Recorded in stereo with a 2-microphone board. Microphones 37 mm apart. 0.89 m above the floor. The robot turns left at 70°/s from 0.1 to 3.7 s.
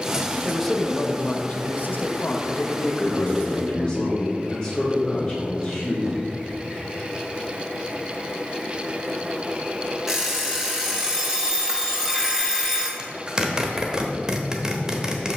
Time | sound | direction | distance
0.4 | a man speaking | 165° right | 0.9 m
3.0 | a man speaking | 65° left | 2.5 m
6.0 | an explosion | 5° left (ahead or behind) | 2 m
10.1 | an alarm clock | 10° right (ahead or behind) | 1.6 m
13.0 | a zipper | 20° right (ahead or behind) | 1.0 m